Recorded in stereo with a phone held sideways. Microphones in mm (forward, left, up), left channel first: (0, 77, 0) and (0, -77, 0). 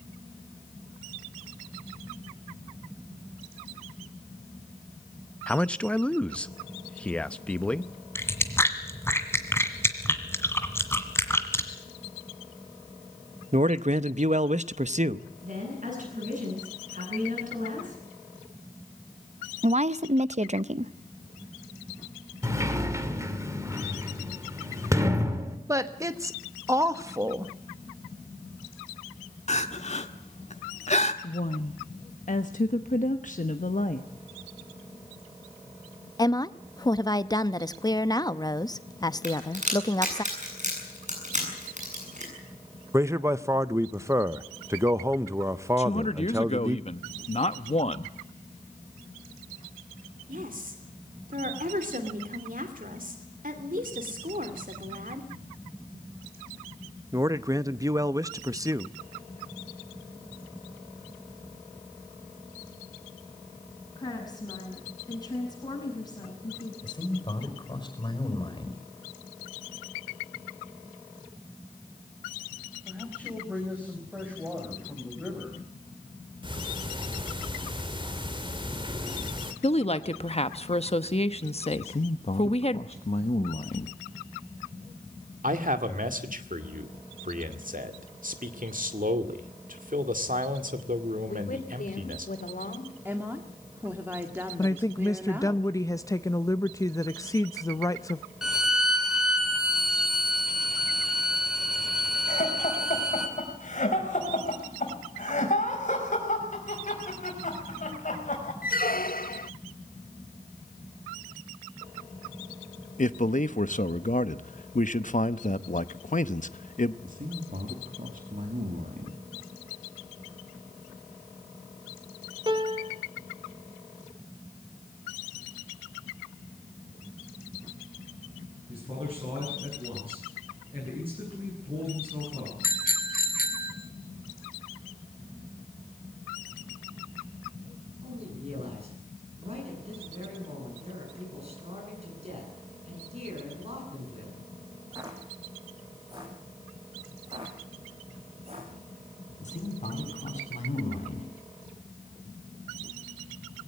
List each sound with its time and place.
5.5 s a man speaking: 10° left (ahead or behind), 0.8 m
8.2 s chewing: 15° left (ahead or behind), 1.7 m
13.5 s a man speaking: 50° right (ahead or behind), 0.7 m
15.4 s a woman speaking: 60° right (ahead or behind), 9.5 m
19.6 s a woman speaking: 50° right (ahead or behind), 0.5 m
22.4 s a sliding door: 20° right (ahead or behind), 2 m
25.7 s a woman speaking: 20° right (ahead or behind), 1.3 m
29.5 s crying: 50° left (ahead or behind), 1.4 m
31.2 s a woman speaking: 55° left (ahead or behind), 1.1 m
36.2 s a woman speaking: 25° left (ahead or behind), 0.7 m
39.2 s a crack: 55° right (ahead or behind), 8 m
42.9 s a man speaking: 20° right (ahead or behind), 0.8 m
45.8 s a man speaking: 45° left (ahead or behind), 1.0 m
50.3 s a woman speaking: 65° right (ahead or behind), 3 m
57.1 s a man speaking: 20° right (ahead or behind), 0.7 m
64.0 s a woman speaking: 30° left (ahead or behind), 7 m
66.8 s a man speaking: 30° left (ahead or behind), 4.5 m
72.8 s a man speaking: 10° right (ahead or behind), 5.5 m
76.4 s ticking: 35° right (ahead or behind), 1.9 m
79.6 s a woman speaking: 45° left (ahead or behind), 1.0 m
81.8 s a man speaking: 45° left (ahead or behind), 1.1 m
85.4 s a man speaking: 65° right (ahead or behind), 2 m
91.3 s a woman speaking: 60° left (ahead or behind), 3 m
93.0 s a woman speaking: 15° right (ahead or behind), 1.7 m
94.6 s a woman speaking: 20° left (ahead or behind), 0.6 m
98.4 s a violin: 5° right (ahead or behind), 3.5 m
102.3 s laughter: 55° left (ahead or behind), 5 m
108.6 s a squeak: 70° left (ahead or behind), 0.6 m
113.0 s a man speaking: 55° left (ahead or behind), 0.9 m
117.0 s a man speaking: 60° right (ahead or behind), 2 m
122.5 s a piano: 30° right (ahead or behind), 1.3 m
128.7 s a man speaking: 40° right (ahead or behind), 10 m
132.6 s a bicycle bell: 85° left, 3 m
138.0 s a man speaking: 45° right (ahead or behind), 9.5 m
144.9 s footsteps: 25° right (ahead or behind), 6 m; by 148.7 s 45° right (ahead or behind), 5 m
149.4 s a man speaking: 50° left (ahead or behind), 6.5 m